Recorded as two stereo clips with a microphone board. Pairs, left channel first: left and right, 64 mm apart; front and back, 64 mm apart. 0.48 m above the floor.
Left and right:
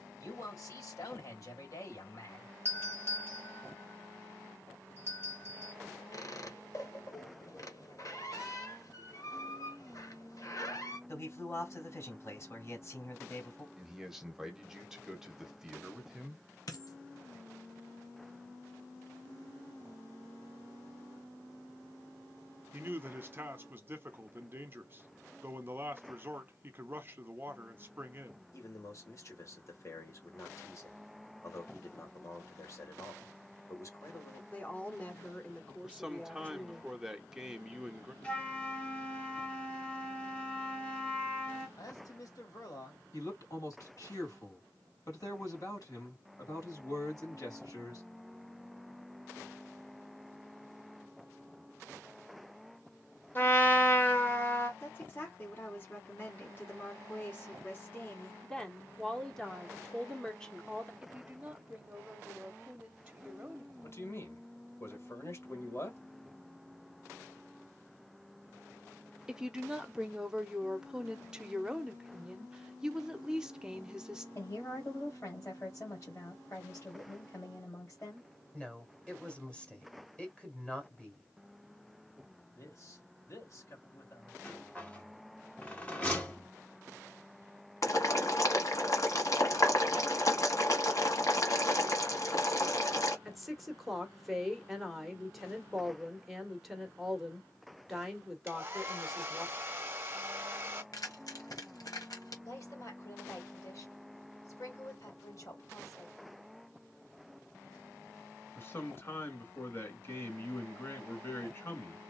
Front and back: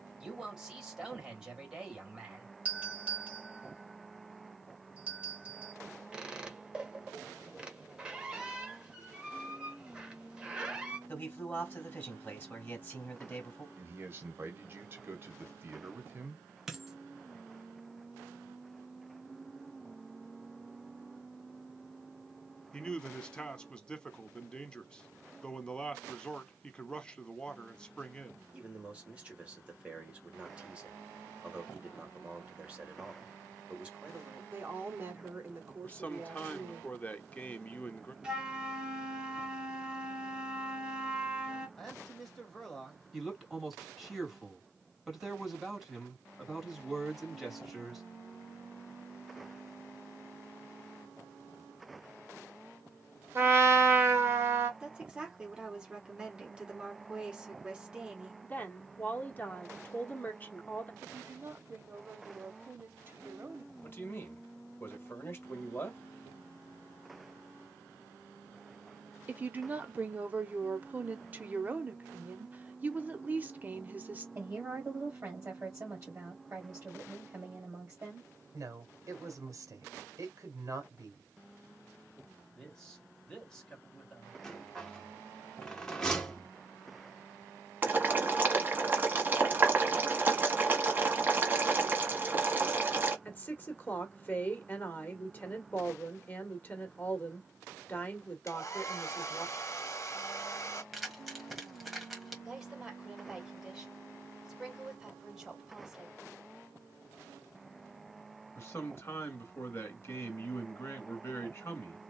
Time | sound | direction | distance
0.2 | a man speaking | 100° left | 2.5 m
2.6 | a doorbell | 125° left | 2.5 m
6.1 | a squeak | 105° left | 1.2 m
11.1 | a man speaking | 55° left | 2.5 m
13.8 | a man speaking | 165° right | 0.9 m
16.7 | a dropped coin | 100° left | 1.3 m
22.7 | a man speaking | 65° right | 1.0 m
28.5 | a man speaking | 110° left | 2 m
34.5 | a woman speaking | 145° left | 1.2 m
35.8 | a man speaking | 20° right | 0.7 m
38.2 | a flute | 125° left | 1.3 m
41.8 | a man speaking | 85° left | 2.5 m
43.1 | a man speaking | 90° left | 2.5 m
53.4 | a trumpet | 140° left | 1.8 m
54.8 | a woman speaking | 115° left | 1.3 m
58.4 | a woman speaking | 20° left | 1.3 m
61.0 | a woman speaking | 155° right | 0.8 m
63.8 | a man speaking | 50° left | 1.9 m
69.3 | a woman speaking | 155° right | 0.8 m
74.3 | a woman speaking | 130° left | 1.9 m
78.5 | a woman speaking | 165° left | 1.7 m
82.5 | a man speaking | 75° left | 2 m
84.4 | a rattle | 60° left | 1.4 m
87.8 | boiling | 120° left | 1.2 m
93.2 | a woman speaking | straight ahead | 1.4 m
98.5 | a hair dryer | 35° right | 0.9 m
100.9 | keys jangling | 90° left | 1.6 m
102.5 | a woman speaking | 100° left | 2.5 m
108.5 | a man speaking | 45° left | 2 m